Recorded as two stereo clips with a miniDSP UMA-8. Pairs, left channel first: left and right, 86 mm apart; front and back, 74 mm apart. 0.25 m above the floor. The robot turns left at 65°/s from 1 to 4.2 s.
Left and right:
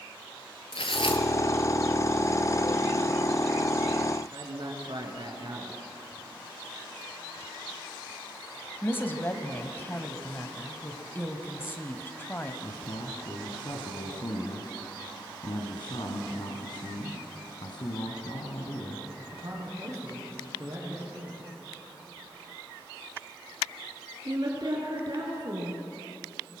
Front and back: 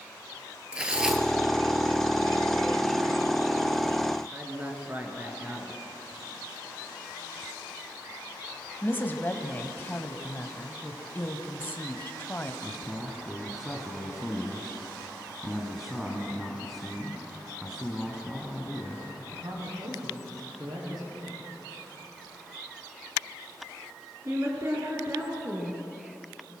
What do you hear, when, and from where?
0.7 s tearing paper: 100° left, 1.5 m; by 1.3 s 85° left, 1.5 m
4.3 s a man speaking: 115° right, 3.5 m
8.8 s a woman speaking: 45° left, 1.4 m
12.6 s a man speaking: 95° left, 2.5 m
19.3 s a man speaking: 150° right, 9 m
24.2 s a woman speaking: 125° right, 4 m